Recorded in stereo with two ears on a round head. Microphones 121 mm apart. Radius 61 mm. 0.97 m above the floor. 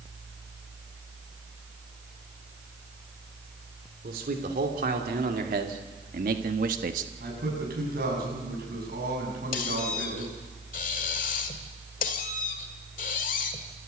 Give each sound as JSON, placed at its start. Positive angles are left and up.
{"t": 4.0, "sound": "a man speaking", "side_deg": -75, "distance_m": 3.0}
{"t": 7.2, "sound": "a man speaking", "side_deg": -80, "distance_m": 6.0}
{"t": 9.5, "sound": "a squeak", "side_deg": 70, "distance_m": 2.0}